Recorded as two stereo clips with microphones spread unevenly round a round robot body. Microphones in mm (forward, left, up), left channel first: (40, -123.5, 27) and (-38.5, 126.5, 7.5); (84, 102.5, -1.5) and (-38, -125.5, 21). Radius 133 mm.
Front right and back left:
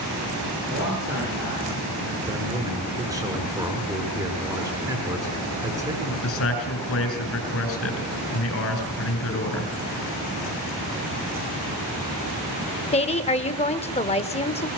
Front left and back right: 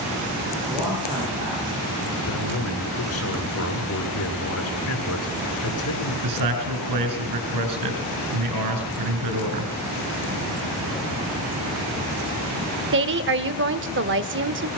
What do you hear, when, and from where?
0.7 s a man speaking: 170° left, 8.5 m
2.3 s a man speaking: 30° left, 5.5 m
6.2 s a man speaking: 115° right, 6 m
12.9 s a woman speaking: 135° right, 1.1 m